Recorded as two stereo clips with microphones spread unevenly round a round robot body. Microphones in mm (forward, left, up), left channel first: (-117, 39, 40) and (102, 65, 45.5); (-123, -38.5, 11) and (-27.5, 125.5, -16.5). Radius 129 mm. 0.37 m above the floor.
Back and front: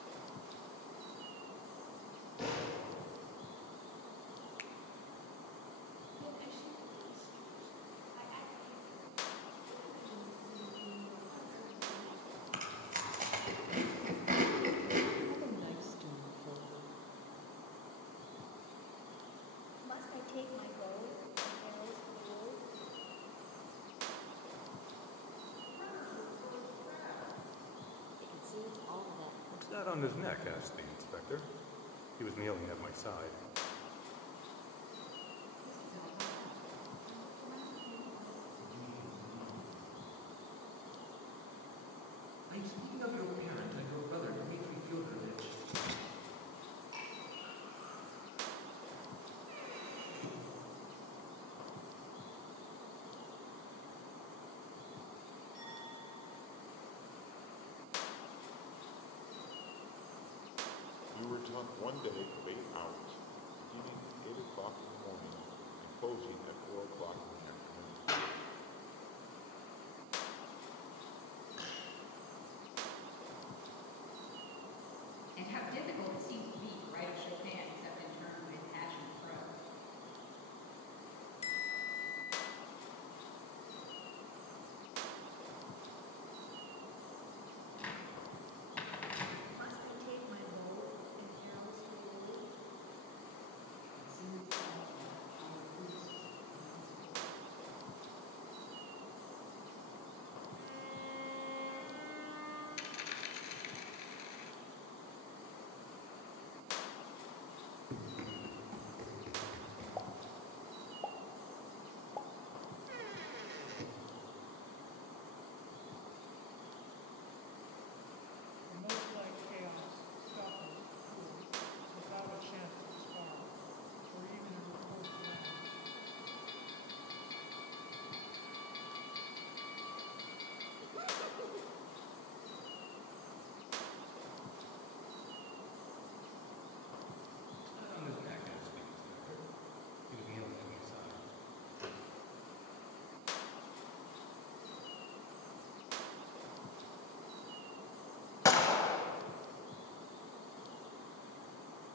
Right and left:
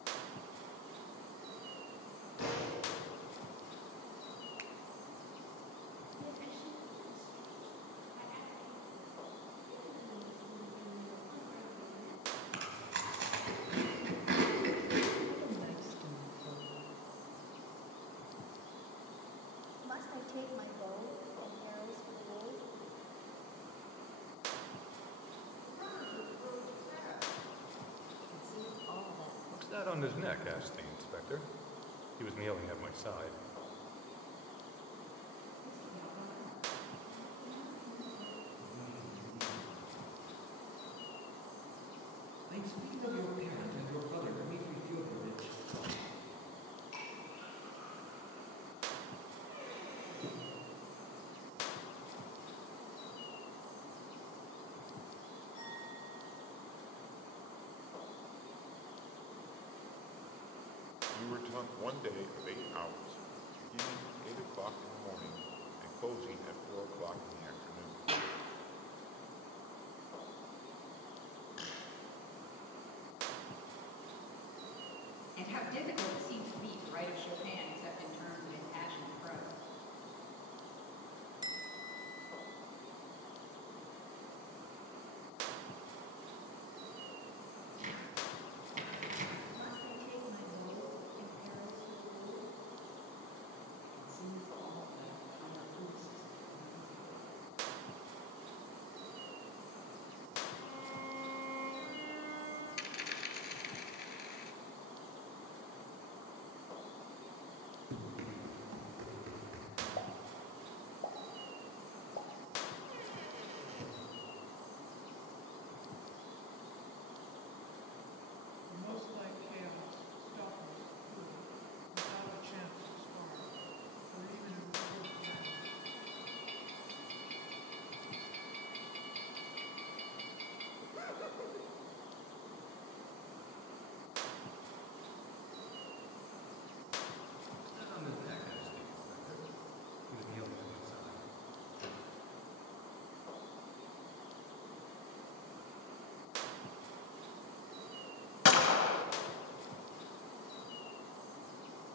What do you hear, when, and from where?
2.4 s a thud: 80° right, 6.5 m
4.6 s a finger snap: 115° left, 0.8 m
6.1 s a woman speaking: 10° left, 3.5 m
12.5 s chewing: 60° left, 2.0 m
15.3 s a woman speaking: 60° left, 1.2 m
19.8 s a woman speaking: 125° left, 2 m
25.6 s a woman speaking: 115° right, 3 m
28.2 s a woman speaking: 50° right, 1.1 m
29.5 s a man speaking: 120° left, 1.1 m
35.6 s a woman speaking: 5° right, 3 m
38.6 s a man speaking: 40° right, 5.5 m
42.5 s a man speaking: 15° left, 2.5 m
45.4 s writing: 45° left, 1.8 m
46.9 s a clink: 70° right, 6.5 m
49.5 s a squeak: 20° right, 2.5 m
55.5 s a clink: 55° right, 7 m
61.1 s a man speaking: 135° left, 1.2 m
68.1 s a clap: 115° left, 2.5 m
71.6 s a camera shutter: 75° right, 3 m
75.4 s a woman speaking: 120° right, 3.5 m
81.4 s a bell: 125° left, 2.5 m
87.8 s a cupboard door: 105° left, 2.5 m
89.5 s a woman speaking: 10° left, 2.5 m
93.8 s a woman speaking: 85° right, 3.5 m
100.6 s a violin: 45° left, 3 m
102.8 s a dropped coin: 155° right, 1.4 m
107.9 s running footsteps: 50° left, 4 m; by 109.9 s 60° left, 6 m
110.0 s a pop: 80° right, 0.7 m
112.9 s a squeak: 25° left, 0.9 m
118.7 s a woman speaking: 55° left, 1.8 m
125.0 s a bell: 115° left, 2.5 m
130.8 s laughter: 40° right, 1.1 m
137.6 s a man speaking: 60° left, 3 m
141.8 s a microwave: 70° right, 1.2 m
148.4 s a gunshot: 95° right, 1.0 m